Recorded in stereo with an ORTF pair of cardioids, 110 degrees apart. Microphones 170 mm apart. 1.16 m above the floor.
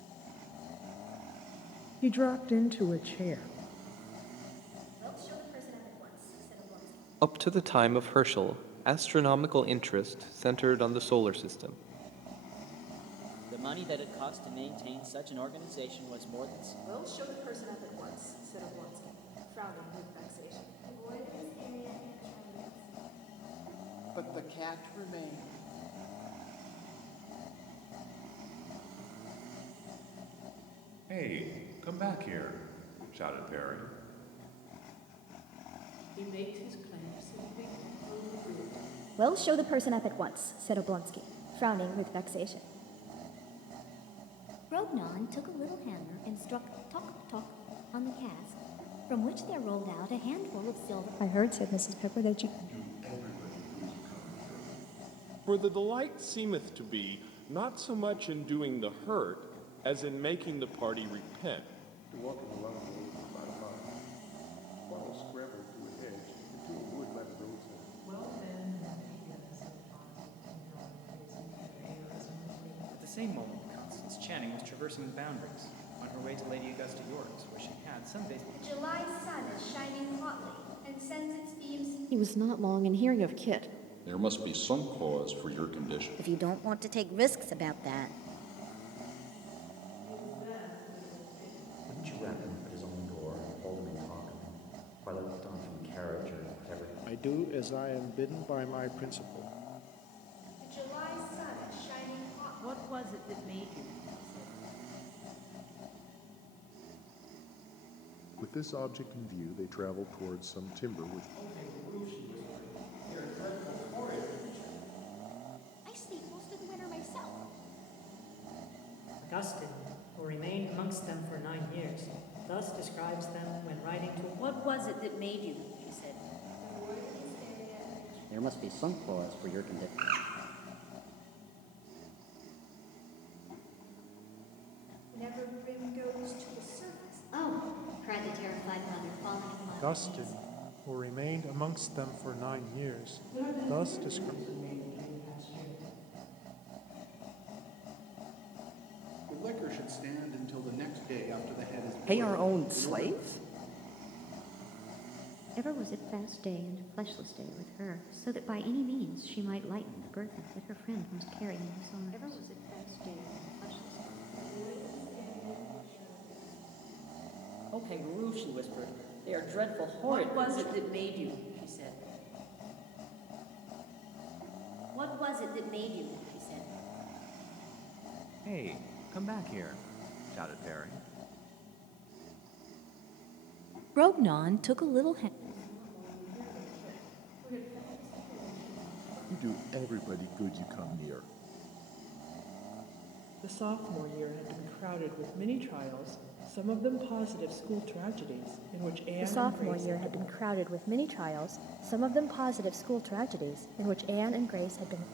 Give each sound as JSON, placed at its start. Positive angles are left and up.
{"t": 2.0, "sound": "a woman speaking", "azimuth_deg": 10, "distance_m": 0.6}
{"t": 5.0, "sound": "a woman speaking", "azimuth_deg": -70, "distance_m": 5.0}
{"t": 7.2, "sound": "a man speaking", "azimuth_deg": -40, "distance_m": 0.5}
{"t": 13.5, "sound": "a man speaking", "azimuth_deg": -30, "distance_m": 1.3}
{"t": 16.9, "sound": "a woman speaking", "azimuth_deg": -25, "distance_m": 3.5}
{"t": 20.9, "sound": "a woman speaking", "azimuth_deg": 10, "distance_m": 9.0}
{"t": 24.1, "sound": "a woman speaking", "azimuth_deg": 25, "distance_m": 2.0}
{"t": 31.1, "sound": "a man speaking", "azimuth_deg": -60, "distance_m": 2.5}
{"t": 36.2, "sound": "a woman speaking", "azimuth_deg": 65, "distance_m": 4.5}
{"t": 39.2, "sound": "a woman speaking", "azimuth_deg": -25, "distance_m": 0.5}
{"t": 44.7, "sound": "a woman speaking", "azimuth_deg": 50, "distance_m": 1.7}
{"t": 51.2, "sound": "a woman speaking", "azimuth_deg": 30, "distance_m": 0.6}
{"t": 52.6, "sound": "a man speaking", "azimuth_deg": 0, "distance_m": 8.0}
{"t": 55.5, "sound": "a man speaking", "azimuth_deg": -25, "distance_m": 0.9}
{"t": 62.1, "sound": "a man speaking", "azimuth_deg": 30, "distance_m": 1.7}
{"t": 68.0, "sound": "a woman speaking", "azimuth_deg": -15, "distance_m": 8.5}
{"t": 72.9, "sound": "a man speaking", "azimuth_deg": -55, "distance_m": 2.5}
{"t": 78.5, "sound": "a woman speaking", "azimuth_deg": 5, "distance_m": 6.0}
{"t": 82.1, "sound": "a woman speaking", "azimuth_deg": -45, "distance_m": 1.0}
{"t": 84.1, "sound": "a man speaking", "azimuth_deg": -30, "distance_m": 1.9}
{"t": 86.2, "sound": "a woman speaking", "azimuth_deg": -60, "distance_m": 0.5}
{"t": 90.0, "sound": "a woman speaking", "azimuth_deg": 25, "distance_m": 8.0}
{"t": 91.9, "sound": "a man speaking", "azimuth_deg": 5, "distance_m": 3.5}
{"t": 97.1, "sound": "a man speaking", "azimuth_deg": 50, "distance_m": 0.9}
{"t": 100.6, "sound": "a woman speaking", "azimuth_deg": 45, "distance_m": 6.0}
{"t": 102.6, "sound": "a woman speaking", "azimuth_deg": -5, "distance_m": 1.7}
{"t": 108.4, "sound": "a man speaking", "azimuth_deg": 20, "distance_m": 0.7}
{"t": 111.4, "sound": "a man speaking", "azimuth_deg": 25, "distance_m": 8.0}
{"t": 115.8, "sound": "a woman speaking", "azimuth_deg": 5, "distance_m": 3.0}
{"t": 119.2, "sound": "a man speaking", "azimuth_deg": 55, "distance_m": 4.0}
{"t": 124.4, "sound": "a woman speaking", "azimuth_deg": 45, "distance_m": 2.5}
{"t": 126.6, "sound": "a woman speaking", "azimuth_deg": -10, "distance_m": 7.0}
{"t": 128.3, "sound": "a man speaking", "azimuth_deg": -50, "distance_m": 0.9}
{"t": 130.0, "sound": "a bird", "azimuth_deg": -70, "distance_m": 2.0}
{"t": 135.1, "sound": "a woman speaking", "azimuth_deg": -60, "distance_m": 4.5}
{"t": 137.3, "sound": "a woman speaking", "azimuth_deg": 50, "distance_m": 4.5}
{"t": 139.7, "sound": "a man speaking", "azimuth_deg": -25, "distance_m": 1.0}
{"t": 143.3, "sound": "a woman speaking", "azimuth_deg": 15, "distance_m": 10.0}
{"t": 149.3, "sound": "a man speaking", "azimuth_deg": -60, "distance_m": 3.0}
{"t": 152.1, "sound": "a man speaking", "azimuth_deg": -10, "distance_m": 1.2}
{"t": 155.6, "sound": "a woman speaking", "azimuth_deg": -10, "distance_m": 1.1}
{"t": 162.1, "sound": "a woman speaking", "azimuth_deg": 10, "distance_m": 2.5}
{"t": 164.3, "sound": "a woman speaking", "azimuth_deg": 25, "distance_m": 9.0}
{"t": 167.7, "sound": "a man speaking", "azimuth_deg": -35, "distance_m": 2.5}
{"t": 170.1, "sound": "a woman speaking", "azimuth_deg": -60, "distance_m": 3.0}
{"t": 174.9, "sound": "a woman speaking", "azimuth_deg": -45, "distance_m": 3.5}
{"t": 178.4, "sound": "a man speaking", "azimuth_deg": -10, "distance_m": 0.7}
{"t": 184.0, "sound": "a woman speaking", "azimuth_deg": -65, "distance_m": 0.5}
{"t": 185.4, "sound": "a woman speaking", "azimuth_deg": -20, "distance_m": 6.5}
{"t": 189.3, "sound": "a man speaking", "azimuth_deg": -20, "distance_m": 0.7}
{"t": 193.4, "sound": "a woman speaking", "azimuth_deg": -40, "distance_m": 2.0}
{"t": 199.2, "sound": "a woman speaking", "azimuth_deg": -20, "distance_m": 0.7}